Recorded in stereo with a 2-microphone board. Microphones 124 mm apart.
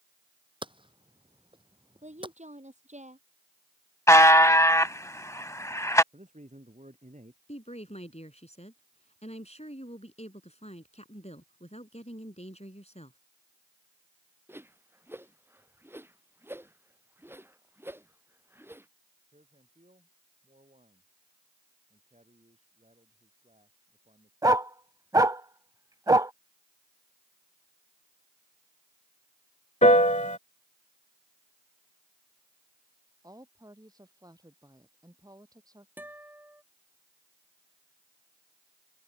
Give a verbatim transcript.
Will you join us, Jack? For this reason, the word innate... Be brave, my dear, she said, and I'm sure you will be able to find Captain Bill without getting in danger yourself. Here can feel more wine. And Chatterears rattled his glass upon the table. All parties are flattered by it, and politics are...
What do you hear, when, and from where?
0.6 s hammering: 40° right (ahead or behind)
2.0 s a woman speaking: 70° right (ahead or behind)
4.1 s a buzzer: 25° left (ahead or behind)
6.1 s a man speaking: 75° right (ahead or behind)
7.5 s a woman speaking: 60° left (ahead or behind)
14.5 s a whoosh: 20° right (ahead or behind)
19.3 s a man speaking: 65° right (ahead or behind)
24.4 s a dog barking: 30° right (ahead or behind)
29.8 s a piano: 75° left (ahead or behind)
33.2 s a woman speaking: 30° right (ahead or behind)
36.0 s a guitar: 15° right (ahead or behind)